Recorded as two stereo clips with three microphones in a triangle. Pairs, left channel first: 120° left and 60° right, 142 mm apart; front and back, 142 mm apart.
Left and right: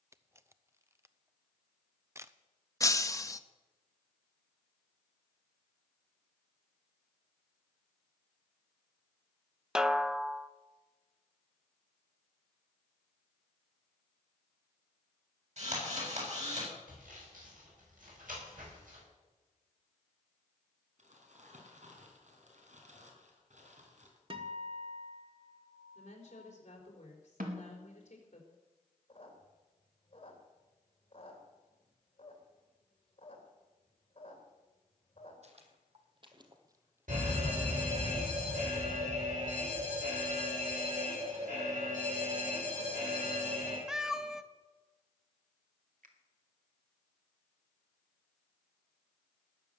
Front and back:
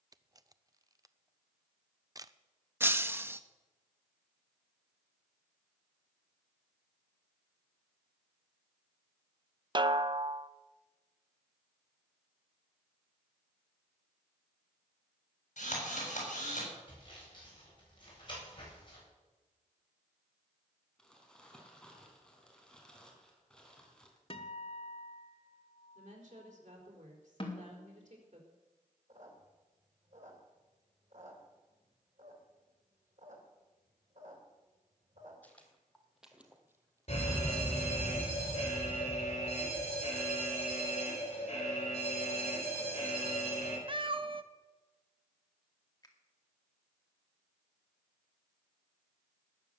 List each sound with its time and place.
0.1 s a camera shutter: 125° right, 0.6 m
2.8 s breaking glass: 135° left, 0.7 m
9.8 s a snare drum: 145° right, 0.6 m
15.6 s a drill: 25° right, 7.5 m
16.9 s sawing: 50° right, 8.5 m
21.0 s crumpling: 85° right, 3.5 m
24.3 s a guitar: 30° right, 1.3 m
25.9 s a woman speaking: 155° left, 4.5 m
27.4 s a snare drum: 50° right, 3 m
29.1 s a squeak: 165° left, 3.5 m
35.4 s footsteps: 75° right, 2.5 m; by 37.5 s 145° right, 1.9 m
37.1 s a fire alarm: 40° right, 9.5 m
43.9 s a cat meowing: 145° right, 0.8 m
46.0 s a finger snap: 60° right, 2 m